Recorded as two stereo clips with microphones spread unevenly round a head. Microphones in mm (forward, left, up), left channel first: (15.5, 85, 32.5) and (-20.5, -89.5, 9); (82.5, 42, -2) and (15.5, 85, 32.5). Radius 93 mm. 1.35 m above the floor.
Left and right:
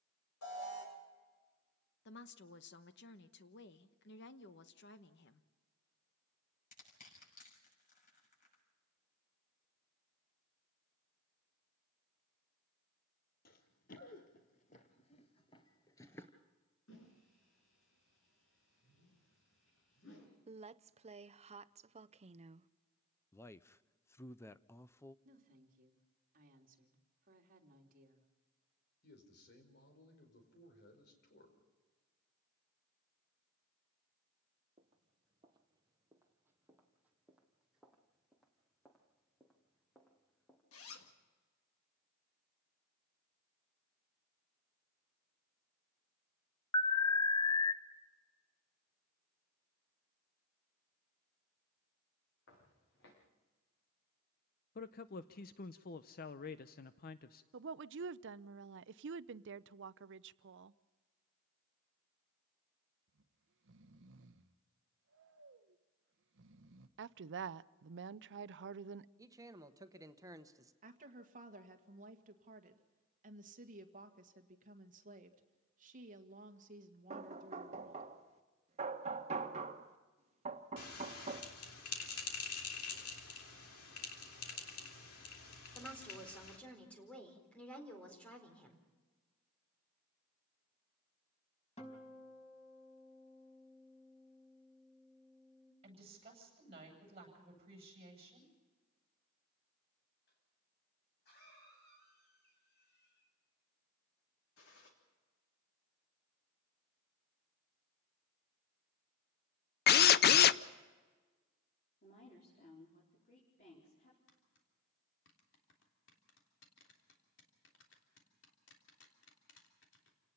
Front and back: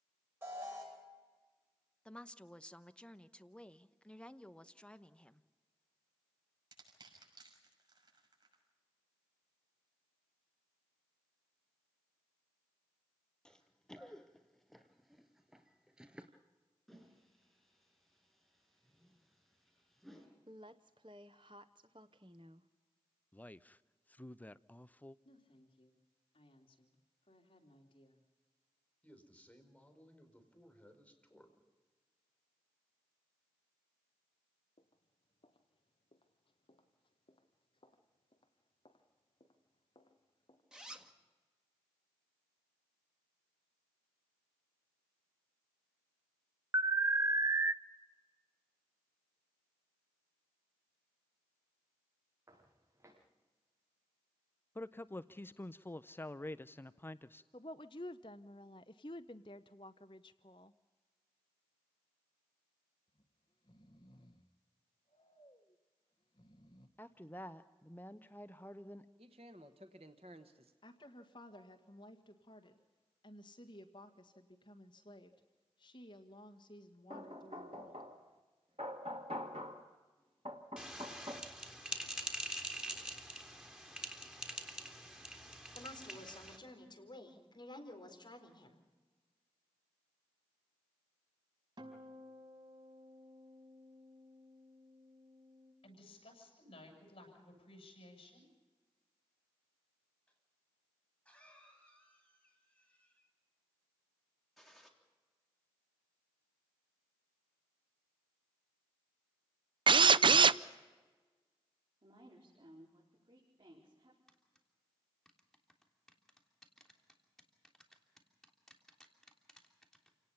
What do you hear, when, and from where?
0.4 s an alarm: 85° left, 9 m
2.0 s a woman speaking: 50° left, 1.0 m
6.7 s crushing: 125° left, 6.5 m
13.4 s running footsteps: 65° left, 2.5 m; by 16.3 s 140° left, 1.6 m
16.9 s a whoosh: 60° left, 5.5 m
20.5 s a woman speaking: 150° right, 0.7 m
23.3 s a man speaking: straight ahead, 0.6 m
25.2 s a woman speaking: 60° right, 3 m
29.0 s a man speaking: 40° left, 5 m
34.8 s footsteps: 50° right, 1.7 m; by 40.6 s straight ahead, 4 m
40.7 s a zipper: 65° left, 1.8 m
46.7 s an alarm: 135° left, 0.5 m
52.5 s footsteps: 100° left, 7.5 m
54.8 s a man speaking: 35° left, 0.6 m
57.5 s a woman speaking: 75° right, 0.6 m
63.1 s snoring: 80° right, 1.0 m
67.0 s a woman speaking: 100° right, 0.6 m
69.2 s a man speaking: 175° right, 1.1 m
70.8 s a woman speaking: 55° right, 1.8 m
77.1 s knocking: 160° right, 1.2 m
80.8 s a bell: 70° left, 3.5 m
85.8 s a woman speaking: 5° right, 4 m
91.8 s a guitar: 135° left, 4.5 m
95.8 s a woman speaking: 40° right, 8 m
100.3 s a cough: 45° left, 9.5 m
104.6 s a gunshot: 55° left, 3.5 m
109.9 s a drill: 115° left, 0.6 m
112.0 s a woman speaking: 120° left, 4 m
114.3 s tapping: 55° left, 3.5 m